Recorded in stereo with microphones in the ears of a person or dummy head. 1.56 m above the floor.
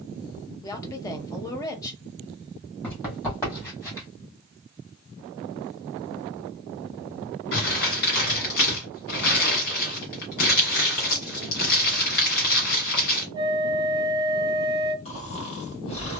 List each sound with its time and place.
0.6 s a woman speaking: 15° left (ahead or behind), 0.7 m
2.8 s running footsteps: 10° left (ahead or behind), 2.5 m
7.5 s crumpling: 45° left (ahead or behind), 1.4 m
13.3 s a flute: 20° right (ahead or behind), 0.5 m
15.1 s snoring: 30° left (ahead or behind), 1.4 m